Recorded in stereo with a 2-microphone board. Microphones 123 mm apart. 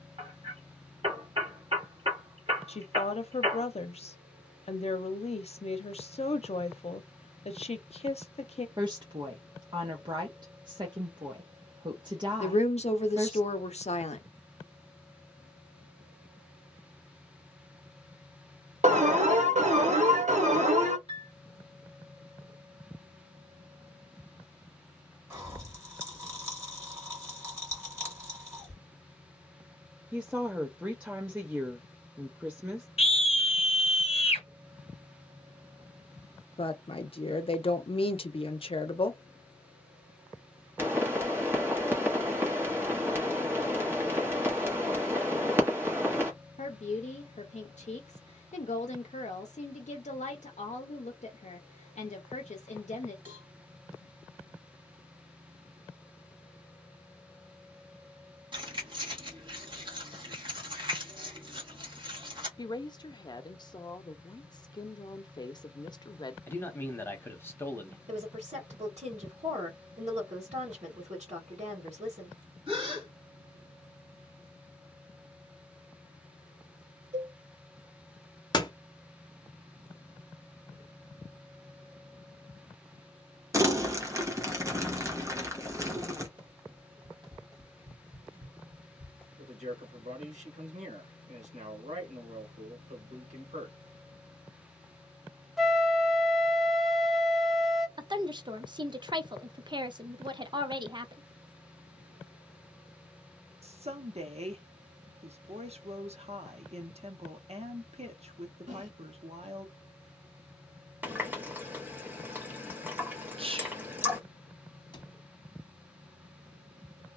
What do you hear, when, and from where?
0.2 s hammering: 50° right (ahead or behind), 1.6 m
2.7 s a woman speaking: 60° left (ahead or behind), 0.6 m
8.8 s a woman speaking: 40° right (ahead or behind), 0.6 m
12.4 s a woman speaking: 65° left (ahead or behind), 0.6 m
18.8 s an alarm: 80° right, 0.8 m
21.1 s a piano: 55° right (ahead or behind), 1.8 m
25.3 s a pop: 25° right (ahead or behind), 1.9 m
30.1 s a woman speaking: 10° right (ahead or behind), 0.5 m
33.0 s a scream: 55° left (ahead or behind), 1.0 m
36.6 s a woman speaking: 50° left (ahead or behind), 0.6 m
40.8 s a pop: 20° right (ahead or behind), 1.0 m
46.6 s a woman speaking: 75° left (ahead or behind), 0.6 m
53.2 s a cowbell: 25° right (ahead or behind), 1.9 m
58.5 s keys jangling: 40° right (ahead or behind), 1.1 m
62.6 s a woman speaking: 35° left (ahead or behind), 0.5 m
66.5 s a man speaking: 20° left (ahead or behind), 1.0 m
68.1 s a woman speaking: 75° right (ahead or behind), 1.5 m
72.7 s a gasp: 45° right (ahead or behind), 1.7 m
77.1 s a cowbell: 25° right (ahead or behind), 1.7 m
78.5 s a door slam: 35° left (ahead or behind), 0.6 m
83.5 s crumpling: 25° right (ahead or behind), 0.8 m
86.4 s running footsteps: 45° right (ahead or behind), 2 m; by 89.3 s 5° left (ahead or behind), 1.4 m
89.4 s a man speaking: 80° right, 1.7 m
95.6 s a flute: centre (ahead or behind), 0.5 m
98.0 s a woman speaking: 40° right (ahead or behind), 0.6 m
103.6 s a woman speaking: 60° right (ahead or behind), 0.7 m
108.7 s a whoosh: 75° right (ahead or behind), 1.5 m
111.0 s a running tap: 15° right (ahead or behind), 0.6 m
113.4 s whispering: 50° right (ahead or behind), 0.8 m
114.9 s a cupboard door: 40° left (ahead or behind), 0.6 m